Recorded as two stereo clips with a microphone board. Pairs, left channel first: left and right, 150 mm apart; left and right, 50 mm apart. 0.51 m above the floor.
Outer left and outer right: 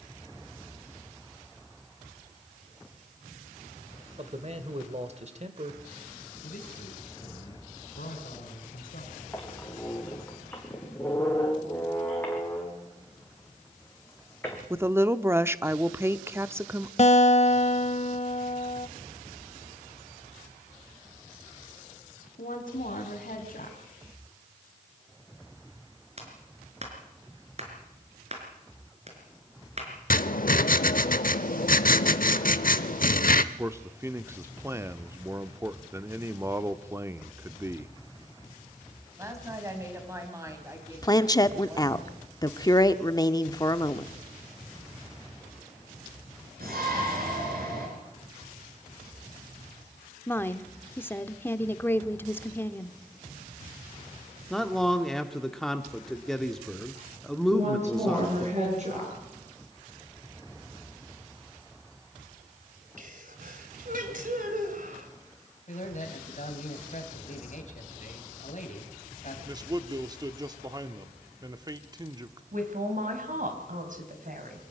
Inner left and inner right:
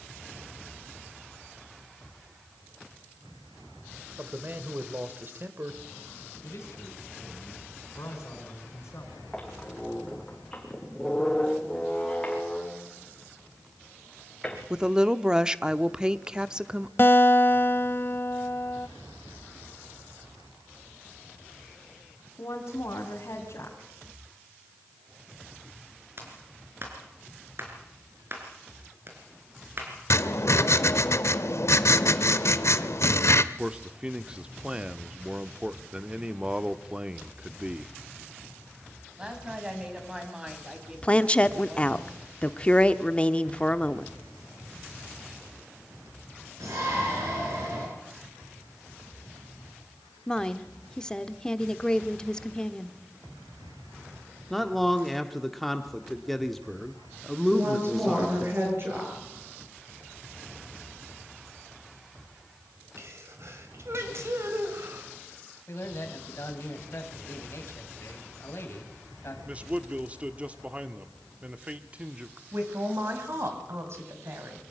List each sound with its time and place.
4.2 s a man speaking: 45° right (ahead or behind), 1.8 m
6.4 s a man speaking: 70° left (ahead or behind), 5 m
9.3 s a squeak: 10° left (ahead or behind), 4 m
14.7 s a woman speaking: 15° right (ahead or behind), 0.7 m
17.0 s a guitar: 50° left (ahead or behind), 0.6 m
22.4 s a woman speaking: 65° left (ahead or behind), 3 m
26.2 s a clap: 45° right (ahead or behind), 5 m
30.1 s writing: 70° left (ahead or behind), 0.8 m
33.6 s a man speaking: 20° right (ahead or behind), 0.8 m
39.2 s a woman speaking: 20° right (ahead or behind), 4 m
41.0 s a woman speaking: 25° left (ahead or behind), 0.8 m
46.6 s a shout: 80° right, 6 m
50.3 s a woman speaking: 15° left (ahead or behind), 1.0 m
54.5 s a man speaking: 5° left (ahead or behind), 1.1 m
57.5 s a woman speaking: 50° right (ahead or behind), 8.5 m
63.0 s a sneeze: 65° right (ahead or behind), 2.5 m
65.7 s a man speaking: 55° left (ahead or behind), 3 m
69.5 s a man speaking: 25° right (ahead or behind), 1.0 m
72.5 s a man speaking: 60° right (ahead or behind), 3.5 m